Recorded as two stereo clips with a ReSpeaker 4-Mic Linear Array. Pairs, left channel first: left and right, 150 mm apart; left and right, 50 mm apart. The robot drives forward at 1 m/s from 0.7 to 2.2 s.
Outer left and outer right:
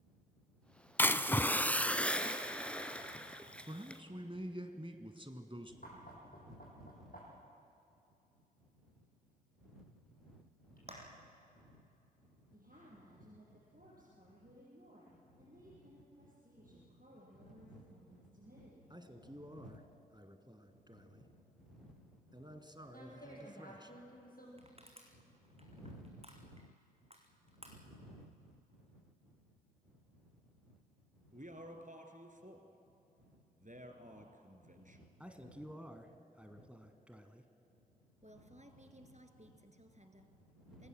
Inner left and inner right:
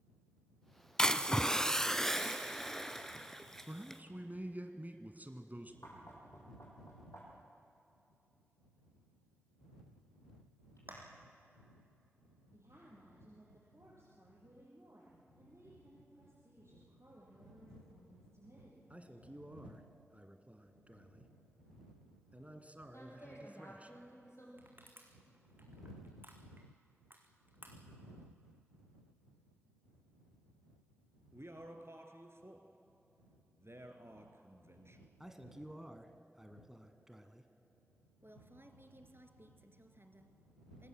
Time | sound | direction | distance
1.0 | a splash | 15° left (ahead or behind) | 0.6 m
3.7 | a man speaking | 35° right (ahead or behind) | 1.3 m
5.8 | knocking | 70° left (ahead or behind) | 6 m
10.9 | a clap | 45° right (ahead or behind) | 4.5 m
12.5 | a woman speaking | 75° right (ahead or behind) | 5.5 m
18.9 | a man speaking | 30° right (ahead or behind) | 1.7 m
22.9 | a woman speaking | 75° left (ahead or behind) | 6.5 m
24.6 | crushing | 40° right (ahead or behind) | 3 m
31.3 | a man speaking | 60° right (ahead or behind) | 2 m
35.2 | a man speaking | 10° right (ahead or behind) | 1.4 m
38.2 | a woman speaking | 50° right (ahead or behind) | 2 m